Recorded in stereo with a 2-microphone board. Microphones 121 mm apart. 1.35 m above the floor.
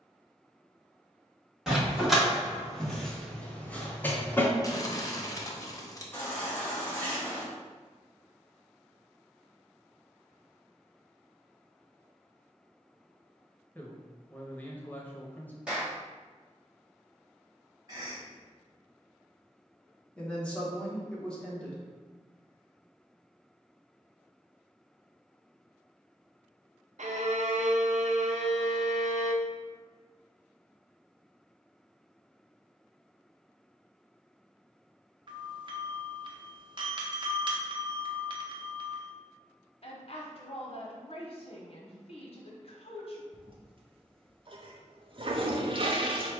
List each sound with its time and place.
1.7 s a dog barking: 5° right (ahead or behind), 1.4 m; by 4.5 s 20° left (ahead or behind), 0.8 m
4.6 s crumpling: 30° left (ahead or behind), 0.6 m
6.1 s a baby crying: 20° left (ahead or behind), 1.7 m
13.8 s a man speaking: 15° left (ahead or behind), 0.7 m
15.7 s a clap: 10° right (ahead or behind), 1.7 m
17.9 s a cough: 30° right (ahead or behind), 1.9 m
20.2 s a woman speaking: 5° left (ahead or behind), 1.3 m
27.0 s a violin: 75° right (ahead or behind), 0.6 m
35.3 s a doorbell: 40° right (ahead or behind), 0.7 m
39.8 s a woman speaking: 50° left (ahead or behind), 0.9 m
43.3 s a toilet flushing: 45° right (ahead or behind), 0.5 m